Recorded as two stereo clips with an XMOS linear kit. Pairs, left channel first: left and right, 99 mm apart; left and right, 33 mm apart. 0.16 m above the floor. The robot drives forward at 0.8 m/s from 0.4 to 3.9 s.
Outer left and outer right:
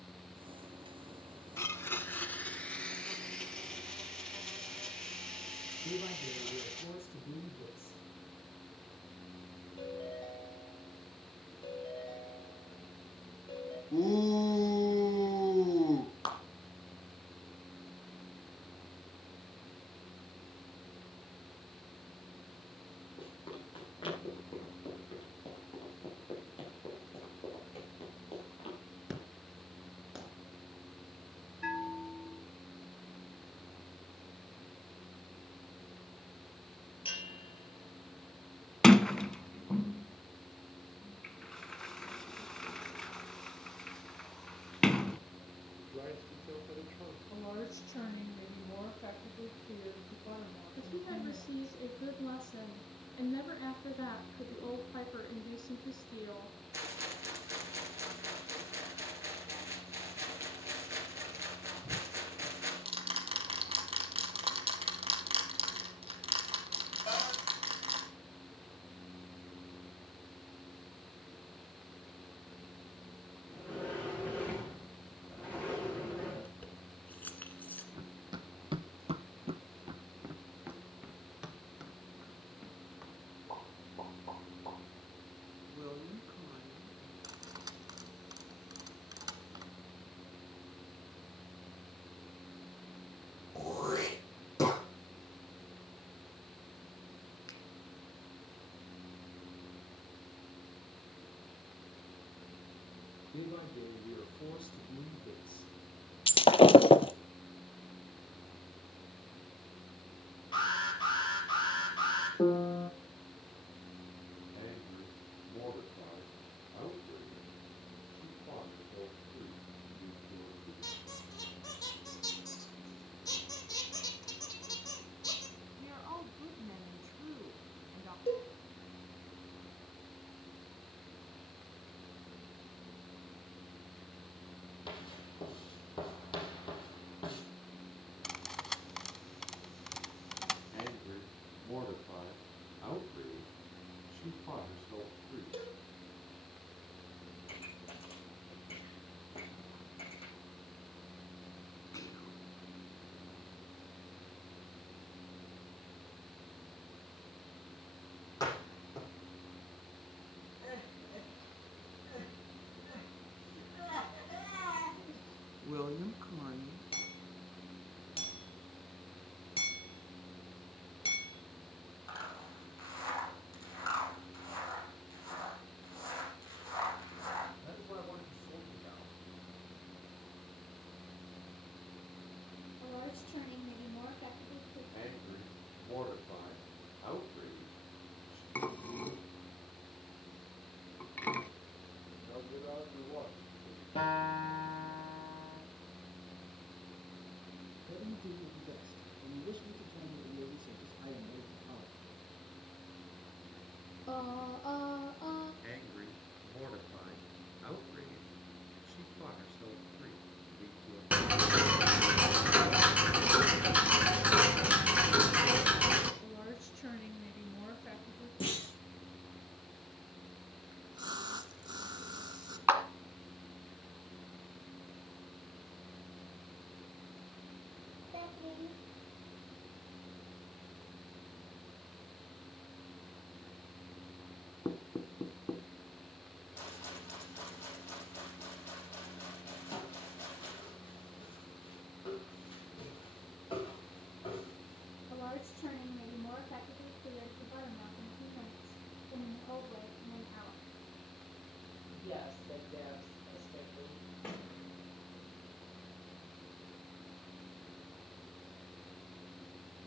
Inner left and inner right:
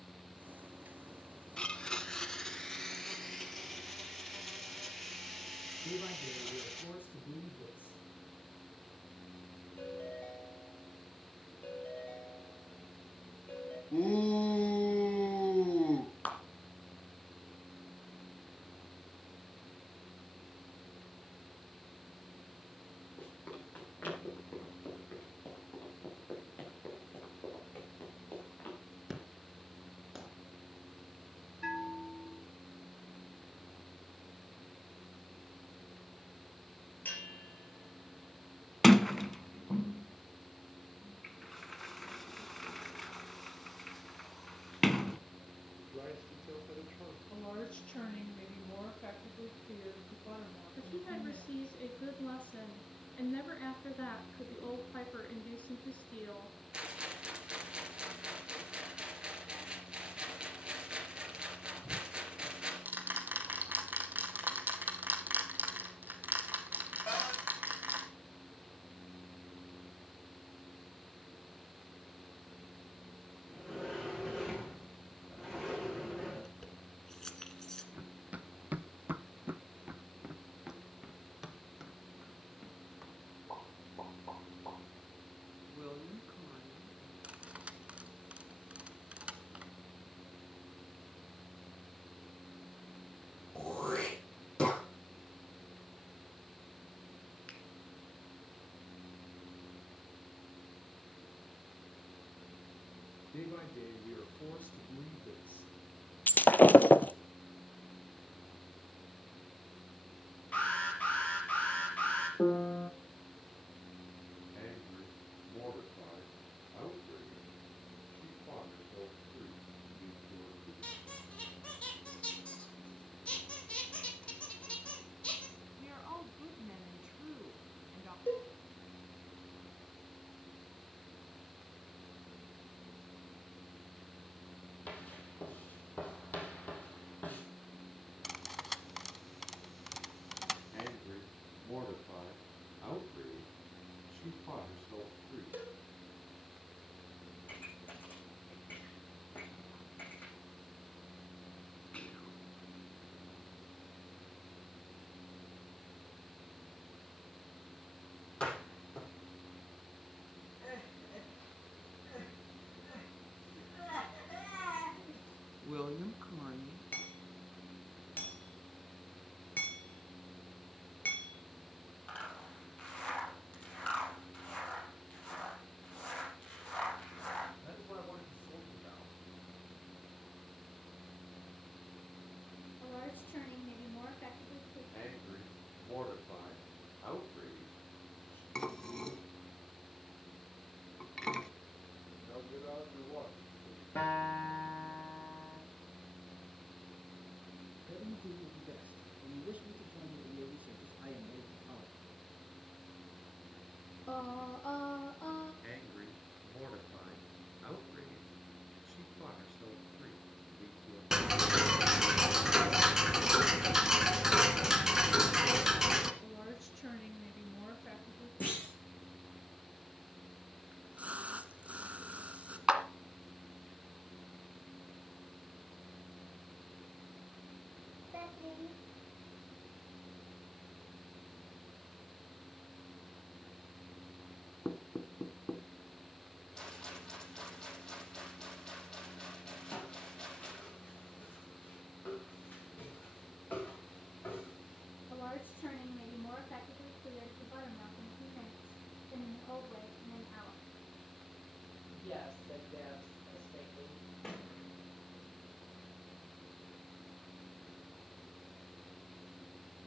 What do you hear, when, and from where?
1.6 s a blender: 25° left (ahead or behind), 0.6 m; by 6.8 s 10° left (ahead or behind), 2 m
5.8 s a man speaking: 75° left (ahead or behind), 9 m
9.8 s a ringtone: 50° left (ahead or behind), 2.5 m
13.9 s a shout: 40° left (ahead or behind), 1.6 m
16.2 s a clap: 50° left (ahead or behind), 2 m
23.2 s running footsteps: 60° left (ahead or behind), 8.5 m; by 28.8 s 75° left (ahead or behind), 5.5 m
29.1 s an explosion: 5° right (ahead or behind), 3 m
31.6 s a bell: 5° right (ahead or behind), 1.2 m
37.0 s a bell: 65° left (ahead or behind), 4.5 m
38.8 s a sliding door: 5° left (ahead or behind), 0.6 m
45.8 s a man speaking: 15° right (ahead or behind), 3 m
47.3 s a woman speaking: 35° left (ahead or behind), 3.5 m
50.8 s a woman speaking: 45° left (ahead or behind), 2.5 m
56.7 s a rattle: 30° right (ahead or behind), 3.5 m
61.9 s ticking: 80° right, 1.9 m
67.1 s a cupboard door: 70° left (ahead or behind), 6.5 m
73.5 s a sliding door: 15° left (ahead or behind), 3.5 m
76.4 s keys jangling: 20° left (ahead or behind), 1.3 m
77.9 s running footsteps: 40° right (ahead or behind), 1.5 m; by 83.2 s centre (ahead or behind), 3.5 m
83.5 s a pop: 60° left (ahead or behind), 8.5 m
85.7 s a woman speaking: 35° right (ahead or behind), 1.5 m
87.2 s cutlery clinking: 40° right (ahead or behind), 0.9 m
93.5 s throat clearing: 35° left (ahead or behind), 4.5 m
97.5 s a finger snap: 35° left (ahead or behind), 2.0 m
103.3 s a man speaking: 60° left (ahead or behind), 3 m
106.3 s breaking glass: 65° left (ahead or behind), 0.5 m
110.5 s an alarm: 50° left (ahead or behind), 5 m
112.4 s a piano: 45° left (ahead or behind), 0.7 m
114.5 s a man speaking: 60° left (ahead or behind), 3.5 m
120.8 s a squeak: 40° left (ahead or behind), 2.5 m
125.8 s a woman speaking: 30° right (ahead or behind), 1.5 m
128.3 s a cowbell: 75° left (ahead or behind), 4.5 m
134.9 s writing: 55° left (ahead or behind), 3.5 m
138.2 s cutlery clinking: 5° left (ahead or behind), 0.6 m
140.7 s a man speaking: 10° left (ahead or behind), 5.5 m
145.5 s a cowbell: 70° right (ahead or behind), 3.5 m
147.4 s a pop: 70° left (ahead or behind), 9 m
151.9 s whispering: 35° left (ahead or behind), 1.4 m
158.4 s a door slam: 35° left (ahead or behind), 5.5 m
160.6 s crying: 55° left (ahead or behind), 7.5 m
165.6 s a woman speaking: 30° right (ahead or behind), 1.2 m
166.9 s hammering: 65° left (ahead or behind), 3 m
172.1 s a zipper: 35° left (ahead or behind), 4.5 m
177.6 s a man speaking: 70° left (ahead or behind), 9.5 m
182.8 s a woman speaking: 70° left (ahead or behind), 4 m
184.9 s a man speaking: 65° left (ahead or behind), 5.5 m
188.6 s dishes clattering: 20° left (ahead or behind), 0.7 m
192.2 s a man speaking: 45° left (ahead or behind), 7.5 m
193.9 s a guitar: 80° left, 5.5 m
197.8 s a man speaking: 50° right (ahead or behind), 2 m
204.1 s singing: 50° left (ahead or behind), 2 m
205.6 s a man speaking: 5° right (ahead or behind), 2.5 m
211.1 s ticking: 15° right (ahead or behind), 1.6 m
216.2 s a woman speaking: centre (ahead or behind), 3.5 m
218.4 s a clunk: 60° left (ahead or behind), 6 m
220.7 s a splash: 45° right (ahead or behind), 1.1 m
222.7 s a clap: 25° right (ahead or behind), 1.6 m
228.1 s a child speaking: 75° right (ahead or behind), 2.5 m
234.7 s knocking: 35° left (ahead or behind), 1.1 m
236.6 s a rattle: 25° left (ahead or behind), 6.5 m
239.7 s footsteps: 55° left (ahead or behind), 6 m; by 244.8 s 65° left (ahead or behind), 9 m
245.1 s a woman speaking: 80° left, 7.5 m
251.9 s a woman speaking: 30° left (ahead or behind), 7 m
254.2 s a sliding door: 20° left (ahead or behind), 7.5 m